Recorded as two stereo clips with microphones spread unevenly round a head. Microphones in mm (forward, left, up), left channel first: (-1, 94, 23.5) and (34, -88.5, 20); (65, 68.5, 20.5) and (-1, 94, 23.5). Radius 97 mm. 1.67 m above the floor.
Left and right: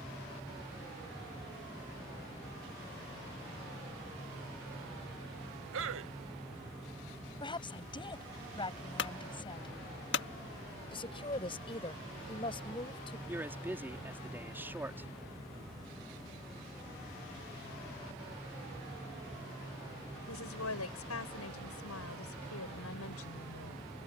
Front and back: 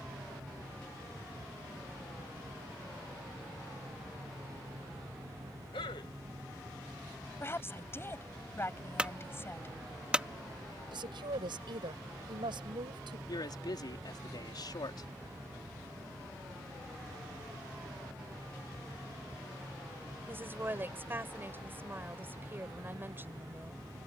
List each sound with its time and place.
5.7 s a man speaking: 65° right
7.4 s a woman speaking: 35° left
9.0 s a clunk: 85° left
10.9 s a woman speaking: 165° left
13.3 s a man speaking: straight ahead
20.3 s a woman speaking: 100° left